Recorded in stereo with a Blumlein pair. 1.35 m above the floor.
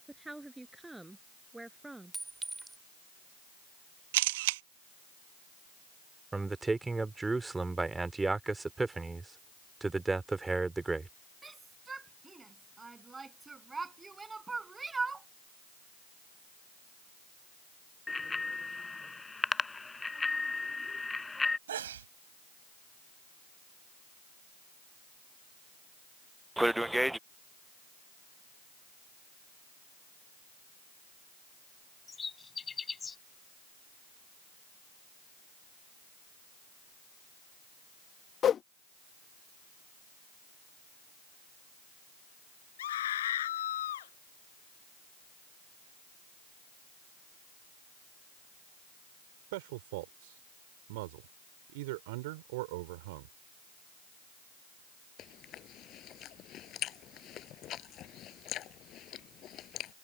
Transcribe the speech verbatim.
But how have you come? Where from? From the taking of Jerusalem by Antiochus Epiphanes to the death of Herod the Great. Mister Penis, I'd like to wrap you in a burrito! Clear to engage. Special faults. Muzzle, either under or overhung.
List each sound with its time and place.
0.1 s a woman speaking: 5° right
2.1 s a clink: 10° right
4.1 s a camera shutter: 50° right
6.3 s a man speaking: 10° right
11.4 s a shout: 10° right
18.1 s a bicycle bell: 10° left
21.7 s a sneeze: 65° right
26.6 s a man speaking: 5° right
32.1 s a bird: 15° left
38.4 s a whoosh: 25° left
42.8 s a scream: 60° left
49.5 s a man speaking: 50° right
55.2 s chewing: 30° left